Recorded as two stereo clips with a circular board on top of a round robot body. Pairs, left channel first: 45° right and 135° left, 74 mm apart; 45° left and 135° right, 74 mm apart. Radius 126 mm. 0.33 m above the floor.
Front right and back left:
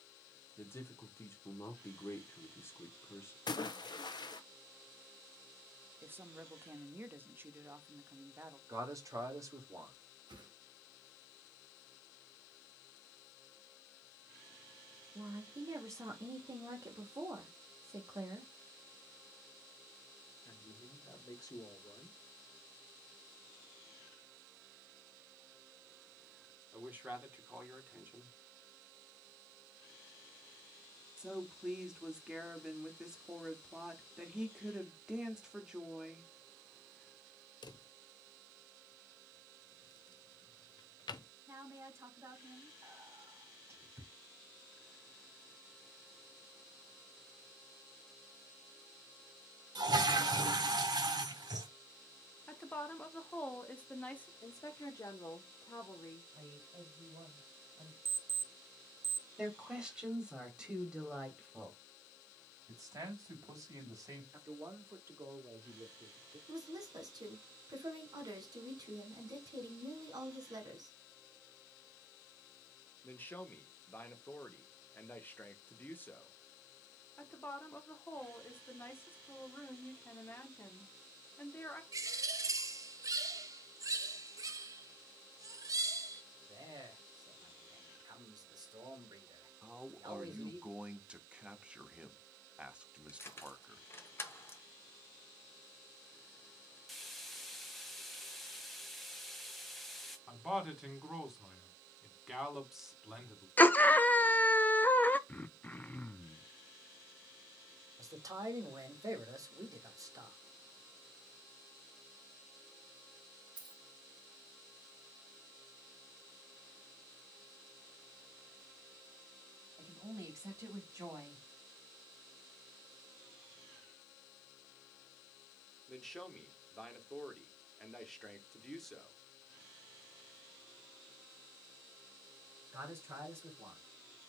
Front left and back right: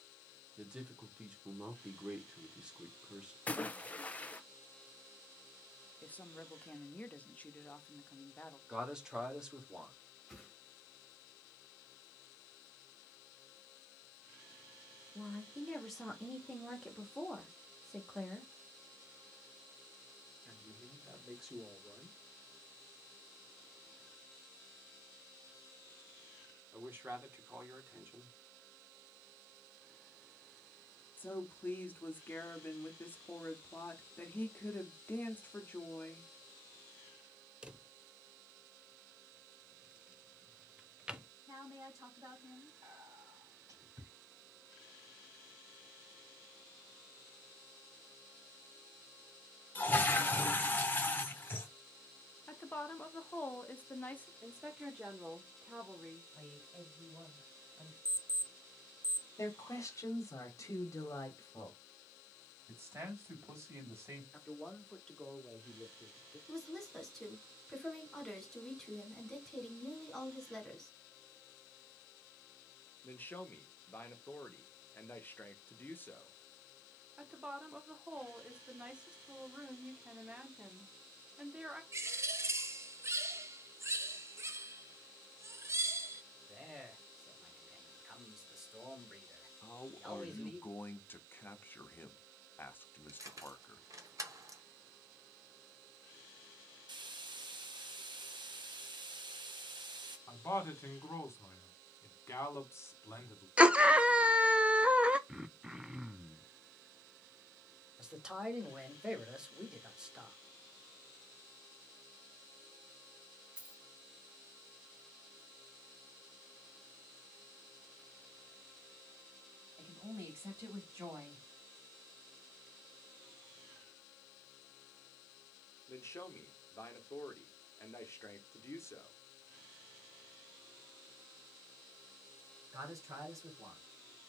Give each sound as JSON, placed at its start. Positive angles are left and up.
{"t": 0.6, "sound": "a man speaking", "azimuth_deg": -65, "distance_m": 1.2}
{"t": 3.5, "sound": "a splash", "azimuth_deg": -25, "distance_m": 0.6}
{"t": 6.0, "sound": "a woman speaking", "azimuth_deg": 100, "distance_m": 0.9}
{"t": 8.7, "sound": "a man speaking", "azimuth_deg": 145, "distance_m": 2.0}
{"t": 10.3, "sound": "a whoosh", "azimuth_deg": 130, "distance_m": 2.0}
{"t": 15.2, "sound": "a woman speaking", "azimuth_deg": 130, "distance_m": 1.2}
{"t": 20.4, "sound": "a man speaking", "azimuth_deg": -60, "distance_m": 1.8}
{"t": 26.7, "sound": "a man speaking", "azimuth_deg": -175, "distance_m": 1.6}
{"t": 31.2, "sound": "a woman speaking", "azimuth_deg": 65, "distance_m": 1.2}
{"t": 37.6, "sound": "a drawer", "azimuth_deg": -60, "distance_m": 0.5}
{"t": 41.5, "sound": "a woman speaking", "azimuth_deg": -175, "distance_m": 3.0}
{"t": 42.8, "sound": "whispering", "azimuth_deg": -175, "distance_m": 3.0}
{"t": 49.8, "sound": "a toilet flushing", "azimuth_deg": 110, "distance_m": 1.1}
{"t": 52.5, "sound": "a woman speaking", "azimuth_deg": 0, "distance_m": 1.3}
{"t": 54.4, "sound": "a woman speaking", "azimuth_deg": -65, "distance_m": 1.2}
{"t": 56.3, "sound": "a woman speaking", "azimuth_deg": 135, "distance_m": 2.5}
{"t": 58.0, "sound": "an alarm clock", "azimuth_deg": 80, "distance_m": 0.8}
{"t": 59.4, "sound": "a woman speaking", "azimuth_deg": 55, "distance_m": 1.5}
{"t": 62.7, "sound": "a man speaking", "azimuth_deg": 170, "distance_m": 2.5}
{"t": 64.3, "sound": "a man speaking", "azimuth_deg": 120, "distance_m": 1.4}
{"t": 66.5, "sound": "a woman speaking", "azimuth_deg": 130, "distance_m": 2.5}
{"t": 73.0, "sound": "a man speaking", "azimuth_deg": 0, "distance_m": 1.1}
{"t": 77.2, "sound": "a woman speaking", "azimuth_deg": -75, "distance_m": 1.4}
{"t": 81.9, "sound": "a bird", "azimuth_deg": 175, "distance_m": 0.7}
{"t": 86.5, "sound": "a man speaking", "azimuth_deg": 140, "distance_m": 2.0}
{"t": 89.6, "sound": "a man speaking", "azimuth_deg": 70, "distance_m": 0.9}
{"t": 93.1, "sound": "keys jangling", "azimuth_deg": -100, "distance_m": 1.1}
{"t": 96.9, "sound": "frying", "azimuth_deg": -135, "distance_m": 1.0}
{"t": 100.3, "sound": "a man speaking", "azimuth_deg": 50, "distance_m": 1.7}
{"t": 103.6, "sound": "a scream", "azimuth_deg": -80, "distance_m": 0.9}
{"t": 105.3, "sound": "throat clearing", "azimuth_deg": -70, "distance_m": 0.5}
{"t": 108.0, "sound": "a man speaking", "azimuth_deg": 145, "distance_m": 1.6}
{"t": 113.6, "sound": "a dropped coin", "azimuth_deg": 150, "distance_m": 2.0}
{"t": 119.8, "sound": "a woman speaking", "azimuth_deg": 170, "distance_m": 3.0}
{"t": 125.9, "sound": "a man speaking", "azimuth_deg": 35, "distance_m": 1.3}
{"t": 132.7, "sound": "a man speaking", "azimuth_deg": -175, "distance_m": 3.0}